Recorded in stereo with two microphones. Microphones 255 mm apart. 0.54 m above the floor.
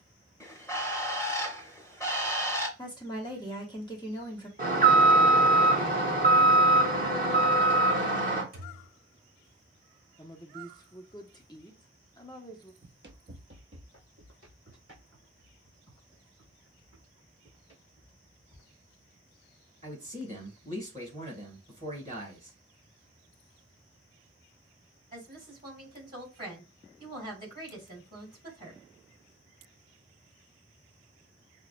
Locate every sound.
0.4 s a bird: 10° left (ahead or behind), 0.7 m
2.8 s a woman speaking: 15° left (ahead or behind), 1.2 m
4.6 s an alarm: 30° right (ahead or behind), 1.2 m
8.5 s a thud: 65° right (ahead or behind), 1.1 m
10.2 s a woman speaking: 15° left (ahead or behind), 0.7 m
12.8 s running footsteps: 45° right (ahead or behind), 0.7 m; by 18.7 s 60° right (ahead or behind), 4.5 m
19.8 s a man speaking: 30° right (ahead or behind), 2.5 m
25.1 s a woman speaking: 40° right (ahead or behind), 3 m